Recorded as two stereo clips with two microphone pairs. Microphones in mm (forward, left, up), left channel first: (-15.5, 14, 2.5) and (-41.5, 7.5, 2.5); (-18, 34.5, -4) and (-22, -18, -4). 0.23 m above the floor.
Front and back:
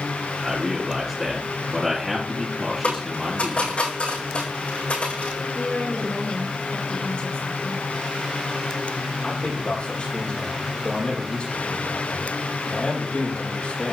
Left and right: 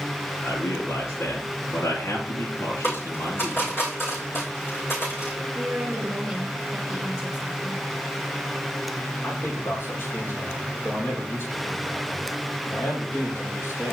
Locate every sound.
0.4 s a man speaking: 110° left, 5 m
2.8 s a dropped coin: 45° left, 8.5 m
5.5 s a woman speaking: straight ahead, 1.9 m
9.2 s a man speaking: 55° left, 7.5 m